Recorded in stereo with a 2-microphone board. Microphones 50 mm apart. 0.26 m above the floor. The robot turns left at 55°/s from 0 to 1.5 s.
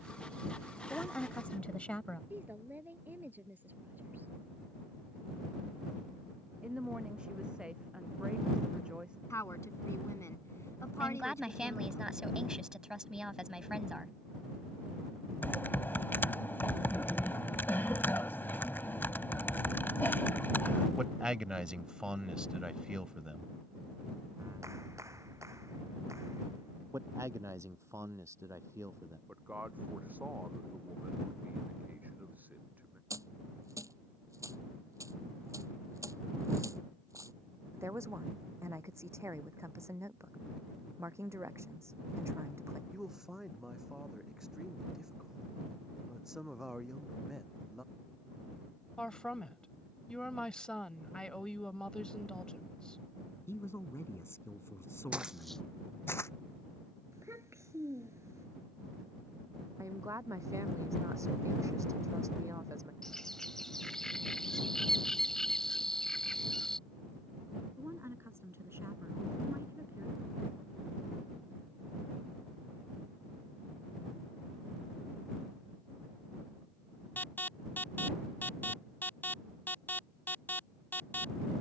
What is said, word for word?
For one unaccustomed to the chaperone. She's the living image of Missus Rogers. In the morning she was safe and bravely rejoiced. Power to free women. A party I'm glad my family is not so anxious to thrust me off as my friends are. What agonizing fondness did I feel for them? What agonizing fondness did I feel for them? But God foresaw that the woman would be an occasion of sin to me. There was one, and I could see Terry with compass and notebook, marking directions and trying to click. You will find my father extremely difficult, but some of our younger men not. Far from it. You are my son. I owe you a mother's indulgence. He was already a skillful swordsman. Puppy. I am glad my family is not so anxious to thrust me off as my... The one unaccustomed to the chaperone might have appeared.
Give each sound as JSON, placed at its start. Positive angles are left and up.
{"t": 0.9, "sound": "a woman speaking", "side_deg": 20}
{"t": 2.3, "sound": "a woman speaking", "side_deg": -35}
{"t": 6.6, "sound": "a woman speaking", "side_deg": -20}
{"t": 9.3, "sound": "a woman speaking", "side_deg": 60}
{"t": 11.0, "sound": "a woman speaking", "side_deg": -10}
{"t": 15.4, "sound": "typing on a keyboard", "side_deg": 40}
{"t": 21.0, "sound": "a man speaking", "side_deg": -15}
{"t": 24.4, "sound": "a clap", "side_deg": -70}
{"t": 26.9, "sound": "a man speaking", "side_deg": -60}
{"t": 29.3, "sound": "a man speaking", "side_deg": -35}
{"t": 33.1, "sound": "a dropped coin", "side_deg": -80}
{"t": 37.7, "sound": "a woman speaking", "side_deg": -55}
{"t": 42.9, "sound": "a man speaking", "side_deg": -10}
{"t": 49.0, "sound": "a woman speaking", "side_deg": 15}
{"t": 53.5, "sound": "a man speaking", "side_deg": 50}
{"t": 55.1, "sound": "footsteps", "side_deg": -25}
{"t": 57.1, "sound": "a child speaking", "side_deg": -60}
{"t": 59.8, "sound": "a woman speaking", "side_deg": -70}
{"t": 63.0, "sound": "a bird", "side_deg": 10}
{"t": 67.8, "sound": "a woman speaking", "side_deg": -55}
{"t": 77.2, "sound": "an alarm", "side_deg": 35}